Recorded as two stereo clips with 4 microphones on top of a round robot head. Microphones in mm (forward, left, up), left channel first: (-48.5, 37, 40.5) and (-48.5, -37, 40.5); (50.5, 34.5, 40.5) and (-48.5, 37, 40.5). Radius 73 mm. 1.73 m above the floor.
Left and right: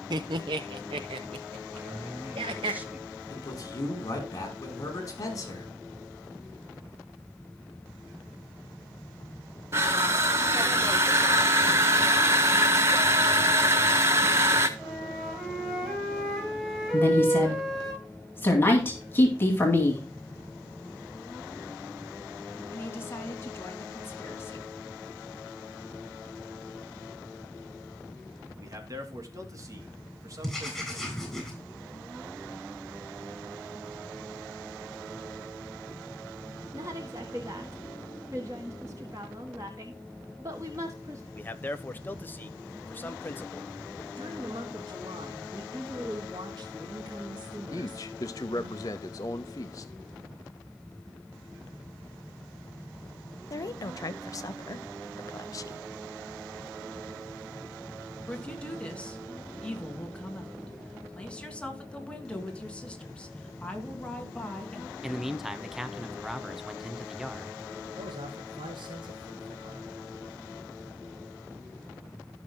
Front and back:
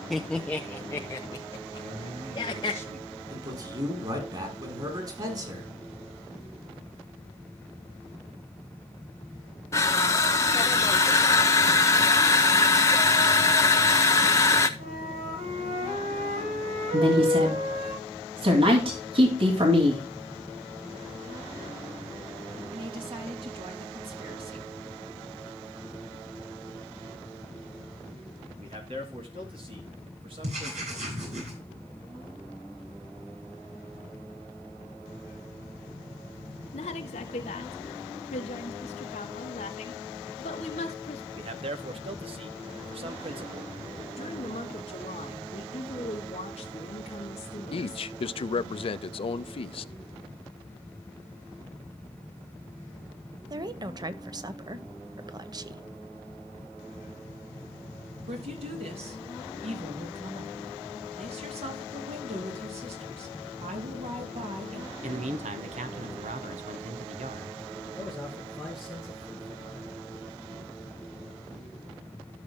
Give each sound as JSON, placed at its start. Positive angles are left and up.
{"t": 0.1, "sound": "laughter", "azimuth_deg": -90, "distance_m": 0.7}
{"t": 1.7, "sound": "a man speaking", "azimuth_deg": -160, "distance_m": 2.5}
{"t": 3.3, "sound": "a man speaking", "azimuth_deg": 135, "distance_m": 6.0}
{"t": 9.7, "sound": "crushing", "azimuth_deg": -50, "distance_m": 0.5}
{"t": 14.8, "sound": "a flute", "azimuth_deg": 180, "distance_m": 7.5}
{"t": 16.9, "sound": "a woman speaking", "azimuth_deg": 150, "distance_m": 2.5}
{"t": 22.7, "sound": "a woman speaking", "azimuth_deg": 145, "distance_m": 2.5}
{"t": 28.6, "sound": "a man speaking", "azimuth_deg": -130, "distance_m": 2.5}
{"t": 30.4, "sound": "writing", "azimuth_deg": 175, "distance_m": 8.0}
{"t": 36.7, "sound": "a woman speaking", "azimuth_deg": -30, "distance_m": 1.6}
{"t": 41.3, "sound": "a man speaking", "azimuth_deg": 155, "distance_m": 1.1}
{"t": 44.2, "sound": "a woman speaking", "azimuth_deg": -45, "distance_m": 2.5}
{"t": 47.7, "sound": "a man speaking", "azimuth_deg": 30, "distance_m": 0.6}
{"t": 53.5, "sound": "a woman speaking", "azimuth_deg": 130, "distance_m": 0.9}
{"t": 58.3, "sound": "a woman speaking", "azimuth_deg": 165, "distance_m": 2.5}
{"t": 65.0, "sound": "a man speaking", "azimuth_deg": -175, "distance_m": 1.2}
{"t": 68.0, "sound": "a man speaking", "azimuth_deg": -95, "distance_m": 4.0}